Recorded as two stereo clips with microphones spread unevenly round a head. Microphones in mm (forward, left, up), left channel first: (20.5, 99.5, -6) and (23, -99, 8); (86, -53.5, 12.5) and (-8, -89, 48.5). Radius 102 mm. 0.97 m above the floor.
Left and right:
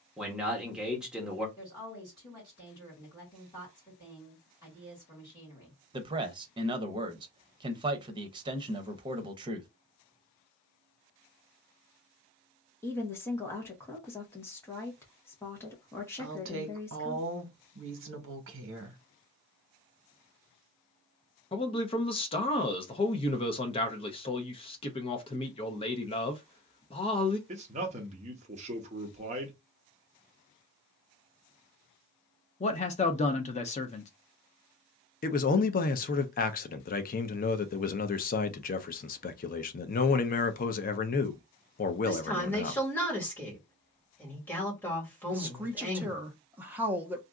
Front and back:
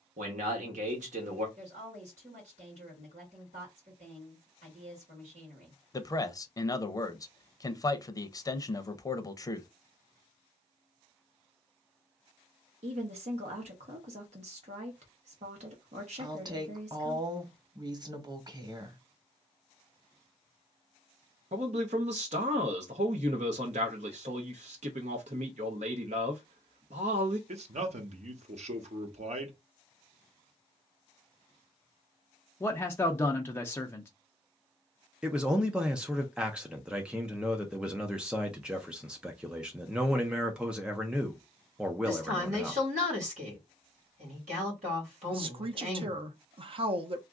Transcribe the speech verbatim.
When not engaged in the work, There's always too much danger of neglecting thoughts for things, ideas for machinery. The press, in other words, can fight for the extension of reportable truth. Even the single outer cloak was often striped, spotted, or checkered I'll in take various all colors. reasonable care. Probably from the stars. The whole universe undoubtedly saw you skipping off to meet your lady love. Ah, It's nothing, the youthful chauffeur replied. What hast thou done unto thy servant? It was only by a sort of accident that I came to know that there was another side to Jefferson's speculation that no one in Mariposa ever knew, or will This ever know time they about. shall not escape. And he galloped off, A foaming with screech of anger. terror, a howl that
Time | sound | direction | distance
0.2 | a man speaking | 175° right | 1.1 m
1.6 | a woman speaking | 160° left | 1.8 m
5.9 | a man speaking | 20° right | 0.6 m
12.8 | a woman speaking | 165° left | 0.9 m
16.2 | a woman speaking | 105° right | 1.1 m
21.5 | a man speaking | 155° left | 0.7 m
27.5 | a man speaking | 150° right | 0.9 m
32.6 | a man speaking | 50° left | 0.6 m
35.2 | a man speaking | 100° left | 0.5 m
42.0 | a woman speaking | 170° left | 1.7 m
45.3 | a woman speaking | 170° right | 0.6 m